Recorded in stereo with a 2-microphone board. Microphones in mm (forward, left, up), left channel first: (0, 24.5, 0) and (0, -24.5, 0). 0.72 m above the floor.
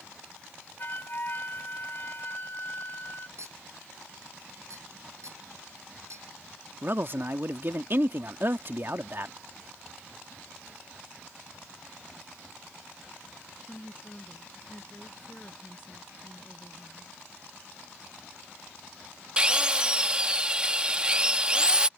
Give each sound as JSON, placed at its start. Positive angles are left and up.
{"t": 0.8, "sound": "a flute", "side_deg": 40}
{"t": 3.4, "sound": "a clink", "side_deg": -65}
{"t": 6.8, "sound": "a man speaking", "side_deg": -50}
{"t": 13.7, "sound": "a woman speaking", "side_deg": 40}
{"t": 19.4, "sound": "a drill", "side_deg": -20}